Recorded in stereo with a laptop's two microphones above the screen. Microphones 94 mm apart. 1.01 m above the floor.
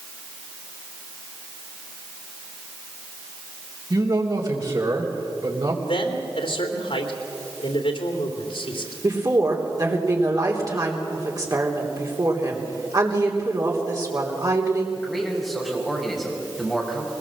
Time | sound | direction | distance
3.9 | a man speaking | 45° right (ahead or behind) | 3.5 m
5.8 | a man speaking | 75° left (ahead or behind) | 3 m
9.0 | a woman speaking | 40° right (ahead or behind) | 3.5 m
14.9 | a man speaking | centre (ahead or behind) | 4.5 m